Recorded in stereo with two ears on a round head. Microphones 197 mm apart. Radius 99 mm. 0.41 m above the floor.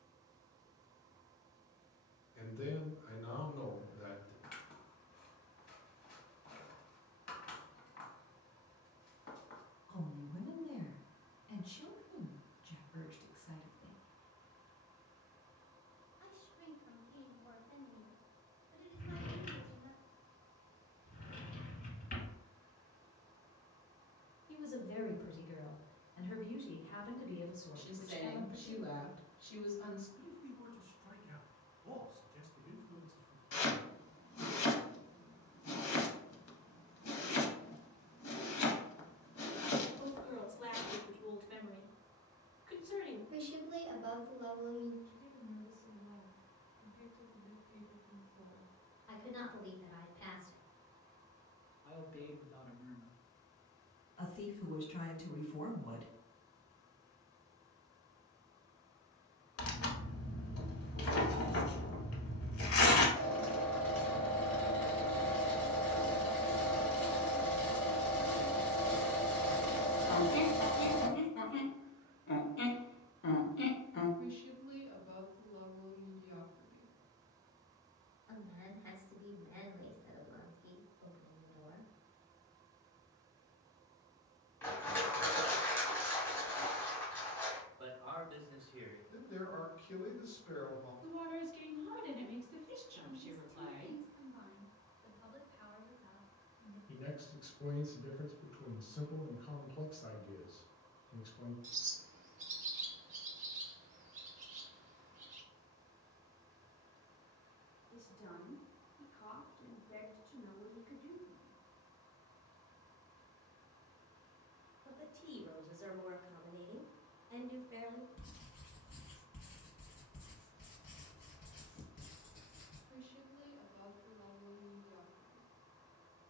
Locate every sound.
2.4 s a man speaking: 10° left (ahead or behind), 0.9 m
4.4 s scissors: 40° left (ahead or behind), 0.9 m
9.9 s a woman speaking: 25° left (ahead or behind), 1.8 m
16.2 s a woman speaking: 10° left (ahead or behind), 1.0 m
18.9 s a drawer: 40° left (ahead or behind), 1.5 m
24.5 s a woman speaking: 35° left (ahead or behind), 1.0 m
27.8 s a woman speaking: 10° left (ahead or behind), 1.7 m
30.2 s a man speaking: 25° left (ahead or behind), 1.7 m
33.5 s chopping: 75° left (ahead or behind), 0.7 m
40.0 s a woman speaking: 5° right (ahead or behind), 1.5 m
43.3 s a woman speaking: 25° right (ahead or behind), 0.8 m
45.0 s a woman speaking: 10° right (ahead or behind), 1.4 m
49.1 s a woman speaking: 10° left (ahead or behind), 1.4 m
51.8 s a man speaking: 10° left (ahead or behind), 0.8 m
54.2 s a woman speaking: 35° left (ahead or behind), 1.8 m
59.6 s tearing paper: 70° left (ahead or behind), 0.9 m
63.2 s a drill: 5° left (ahead or behind), 1.0 m
70.1 s a squeak: 50° left (ahead or behind), 0.6 m
74.2 s a woman speaking: 40° left (ahead or behind), 1.4 m
78.3 s a woman speaking: 10° left (ahead or behind), 1.2 m
84.6 s crushing: 10° left (ahead or behind), 0.9 m
87.8 s a man speaking: 25° right (ahead or behind), 0.9 m
89.1 s a man speaking: 40° left (ahead or behind), 1.6 m
91.0 s a woman speaking: 35° right (ahead or behind), 1.0 m
93.0 s a woman speaking: 15° right (ahead or behind), 1.6 m
96.9 s a man speaking: 20° left (ahead or behind), 1.0 m
101.6 s a bird: 35° right (ahead or behind), 0.6 m
107.9 s a woman speaking: 30° left (ahead or behind), 1.5 m
114.8 s a woman speaking: 15° right (ahead or behind), 0.8 m
118.2 s writing: 40° left (ahead or behind), 0.8 m
122.9 s a woman speaking: 10° right (ahead or behind), 1.2 m